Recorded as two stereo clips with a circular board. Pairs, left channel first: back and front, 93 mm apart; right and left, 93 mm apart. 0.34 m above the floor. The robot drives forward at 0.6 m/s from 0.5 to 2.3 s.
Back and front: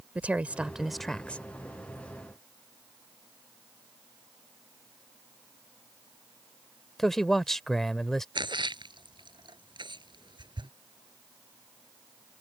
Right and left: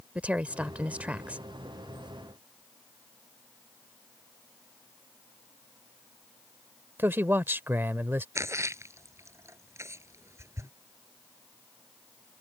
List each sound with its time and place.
0.1 s a woman speaking: 45° left; by 1.5 s 140° left
7.0 s a man speaking: 95° left
8.3 s a splash: 30° left